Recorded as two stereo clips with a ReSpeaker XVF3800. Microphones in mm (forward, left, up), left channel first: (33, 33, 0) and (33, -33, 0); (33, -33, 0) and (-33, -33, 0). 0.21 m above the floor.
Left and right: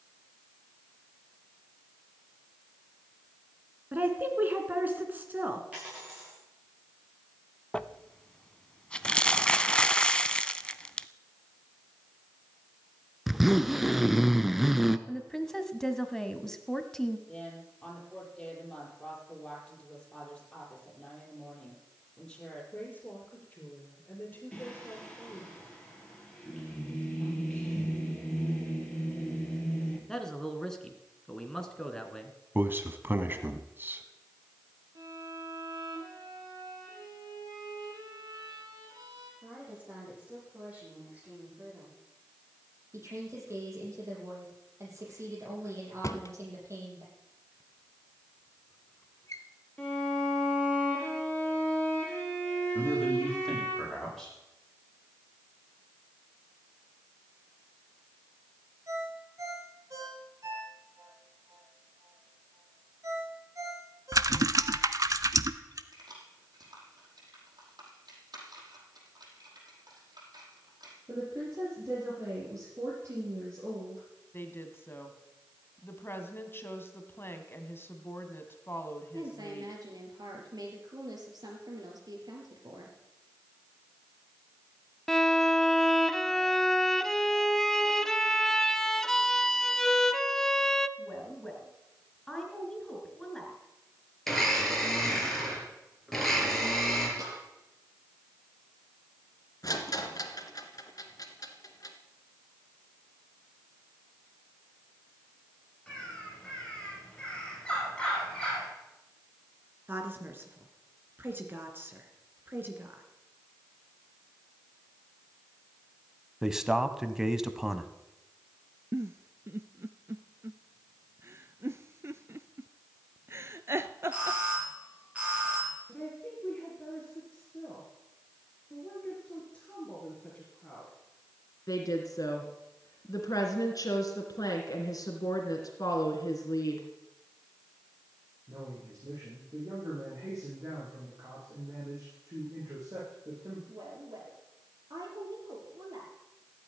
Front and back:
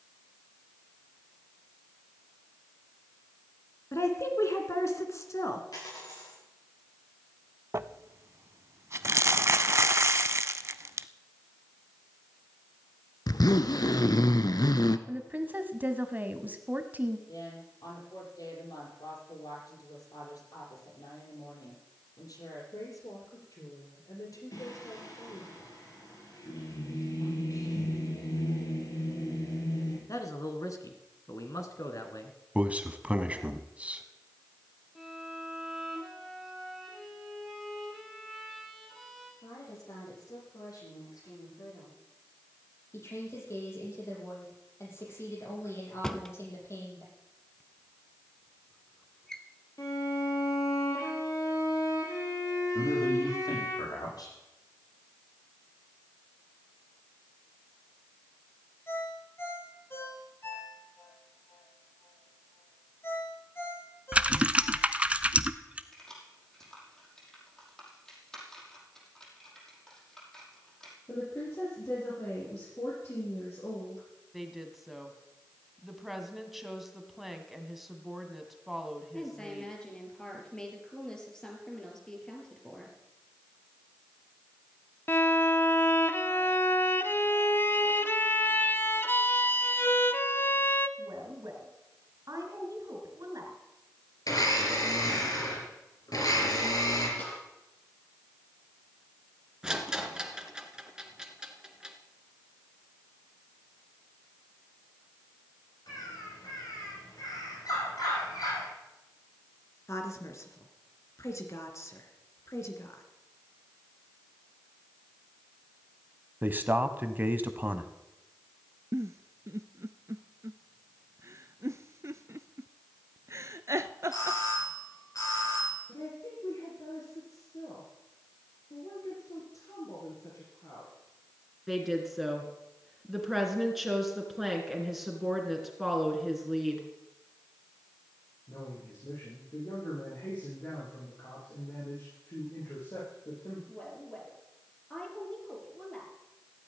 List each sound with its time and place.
3.9 s a woman speaking: 30° right, 2.5 m
5.7 s a dropped coin: 20° right, 10 m
7.7 s crumpling: 160° left, 0.5 m
13.3 s a zipper: 5° right, 0.7 m
15.1 s a woman speaking: 165° left, 1.1 m
17.3 s a woman speaking: 10° left, 6.5 m
22.7 s a woman speaking: 25° left, 4.5 m
24.5 s singing: 10° left, 4 m
30.1 s a man speaking: 10° left, 2.0 m
32.5 s a man speaking: 125° right, 1.2 m
35.0 s a violin: 90° right, 4.5 m
39.4 s a woman speaking: 20° right, 10 m
42.9 s a woman speaking: 45° right, 7.5 m
46.0 s a drawer: 80° left, 1.0 m
49.8 s a violin: 20° left, 4.5 m
52.8 s a man speaking: 5° left, 8 m
58.9 s a ringtone: 55° right, 3.5 m
64.1 s typing on a keyboard: 110° right, 0.7 m
65.9 s keys jangling: 80° right, 5 m
71.1 s a woman speaking: 40° right, 6 m
74.3 s a woman speaking: 95° left, 1.8 m
79.1 s a woman speaking: 80° right, 4.5 m
85.1 s a violin: 10° left, 0.6 m
91.0 s a woman speaking: 170° left, 3 m
94.3 s a blender: 5° left, 4.5 m
97.2 s a snare drum: 60° right, 4.5 m
99.6 s a rattle: 100° left, 1.8 m
105.9 s a bird: 10° left, 7 m
109.9 s a woman speaking: 35° right, 2.5 m
116.4 s a man speaking: 165° right, 1.1 m
118.9 s a giggle: 140° right, 0.7 m
124.1 s a doorbell: 20° right, 6.5 m
125.9 s a woman speaking: 20° left, 3.5 m
131.7 s a woman speaking: 95° left, 2.5 m
138.5 s a man speaking: 40° right, 6.5 m
143.7 s a woman speaking: 75° right, 5.5 m